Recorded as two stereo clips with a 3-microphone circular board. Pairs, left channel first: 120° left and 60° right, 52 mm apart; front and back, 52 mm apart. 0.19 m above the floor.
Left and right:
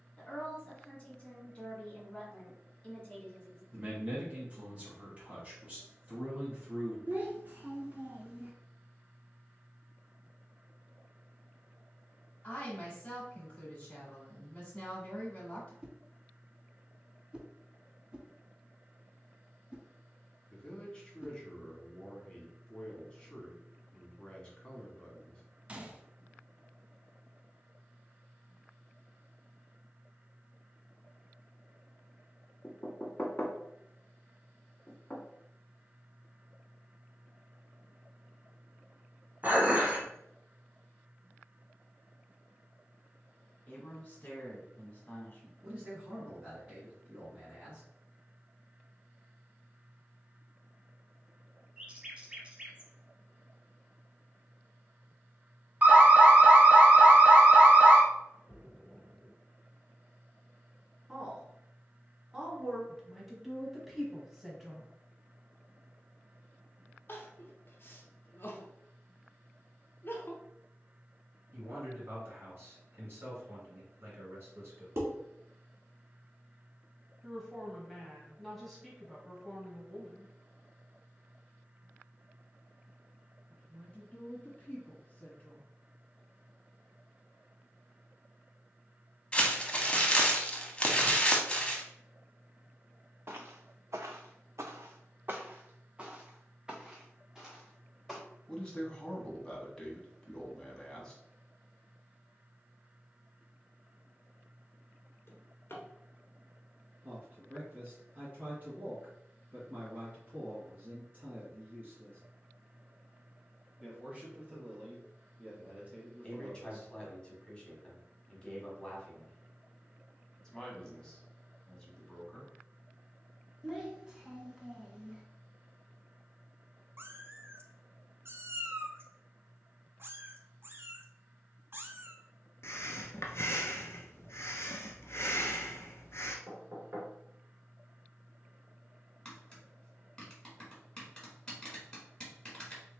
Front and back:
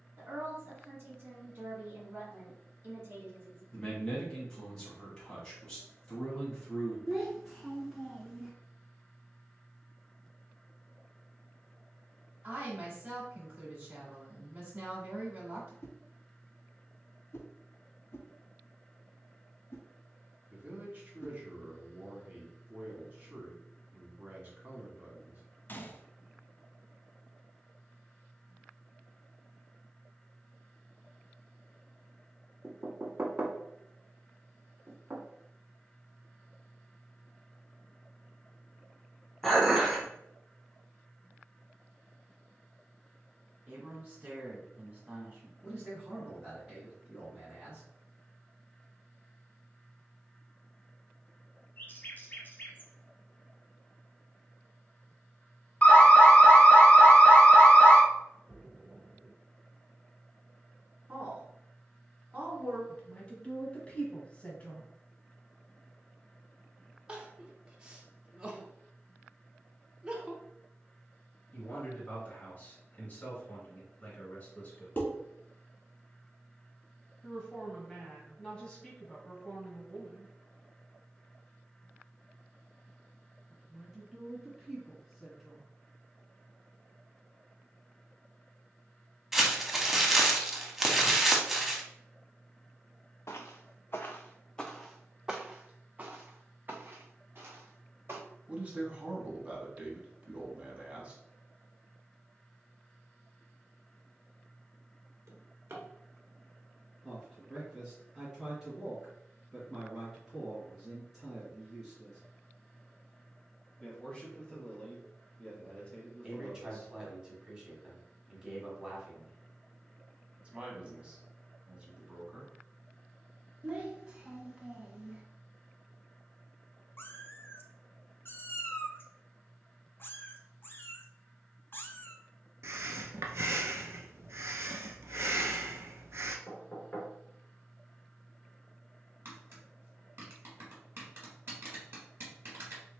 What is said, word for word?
The Earls of Huntingdon, Derby, and Rutland imitated his example. The magnetic influence of her touch was thrilling through I myself, concluded Chauvelin, must now very reluctantly The village treasurer wore a foiled shirt and brass collar buttons. Abram stared in astonishment. What is there horrible about it, David? The old man asked. All. All work. What am I to do with the people? Said John. No. No. He wandered about the house, himself wanting it like a restless goat. To reform a man, not to speak about reforming a woman. What am I to do with the people? Said John. What is there horrible about it, David? The old man asked. After breakfast, I tried to walk, but my right paw was entirely useless. We have worshipped with the lily, we have meditated with Avery the lotus. Tried politely to appreciate them, and gave up laughingly. It's my business, answered the broker. Pretending.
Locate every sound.
0.2 s a woman speaking: straight behind, 1.6 m
3.7 s a man speaking: 55° right, 1.1 m
7.1 s a child speaking: 100° right, 1.6 m
12.4 s a woman speaking: 175° left, 1.8 m
15.8 s a whoosh: 5° left, 0.6 m
20.5 s a man speaking: 175° right, 1.4 m
25.7 s a gunshot: 10° right, 0.5 m
32.6 s knocking: 155° left, 1.0 m
39.4 s dishes clattering: 85° right, 1.1 m
43.7 s a man speaking: 175° left, 2.0 m
45.6 s a man speaking: 115° right, 2 m
51.8 s a bird: 5° right, 0.8 m
55.8 s an alarm: 40° right, 0.8 m
58.5 s a splash: 130° left, 1.6 m
61.1 s a woman speaking: 135° right, 2 m
62.9 s a woman speaking: 20° left, 1.1 m
67.1 s crying: 120° left, 0.8 m
71.5 s a man speaking: 55° right, 2 m
75.0 s dishes clattering: 45° right, 1.4 m
77.2 s a woman speaking: 30° left, 1.7 m
83.5 s a woman speaking: 95° left, 1.5 m
89.3 s crumpling: 105° left, 0.6 m
93.3 s footsteps: 20° right, 0.8 m; by 98.2 s 145° right, 1.9 m
98.5 s a man speaking: straight behind, 1.0 m
105.3 s a drawer: 155° left, 1.2 m
107.0 s a man speaking: 95° right, 2 m
113.8 s a man speaking: 50° right, 1.4 m
116.2 s a man speaking: 145° left, 1.3 m
120.4 s a man speaking: 175° left, 1.1 m
123.6 s a child speaking: 125° right, 0.7 m
127.0 s a cat meowing: 35° right, 0.5 m
132.6 s breathing: 150° left, 0.5 m
136.5 s knocking: 60° right, 1.6 m
139.2 s tapping: 170° right, 1.5 m